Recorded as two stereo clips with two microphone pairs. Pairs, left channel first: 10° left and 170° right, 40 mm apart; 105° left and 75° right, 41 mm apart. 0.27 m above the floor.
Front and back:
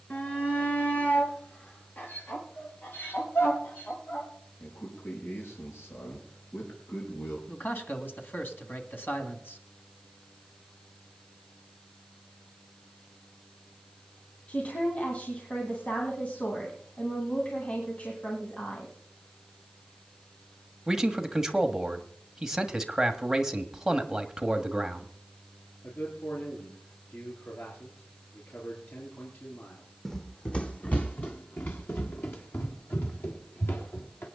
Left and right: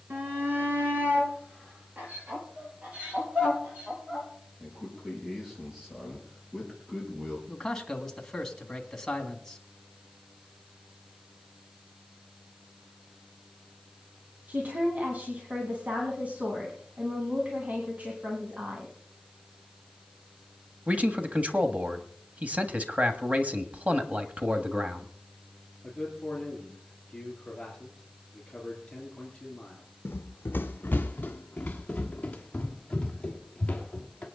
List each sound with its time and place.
0.1 s a shout: 45° right, 5 m; by 4.3 s 15° right, 8 m
4.6 s a man speaking: straight ahead, 5.5 m
7.5 s a man speaking: 30° left, 1.9 m
14.5 s a woman speaking: 35° right, 2.5 m
20.9 s a man speaking: 100° right, 1.2 m
25.8 s a man speaking: 30° left, 5.5 m
30.1 s running footsteps: 95° left, 0.8 m; by 34.3 s 35° left, 3.5 m